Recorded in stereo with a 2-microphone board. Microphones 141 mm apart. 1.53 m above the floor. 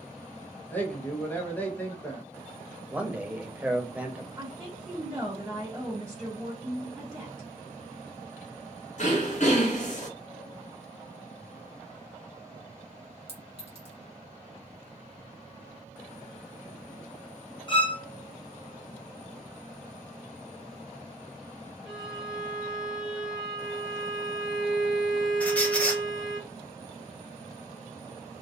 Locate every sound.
0.7 s a man speaking: 10° left (ahead or behind), 0.6 m
2.9 s a man speaking: 10° right (ahead or behind), 0.6 m
4.4 s a woman speaking: 5° right (ahead or behind), 1.0 m
9.0 s throat clearing: 55° left (ahead or behind), 0.7 m
13.3 s a clink: 40° right (ahead or behind), 1.1 m
17.7 s a violin: 35° left (ahead or behind), 0.7 m
21.9 s a violin: 5° right (ahead or behind), 0.7 m
25.4 s a squeak: 10° left (ahead or behind), 0.8 m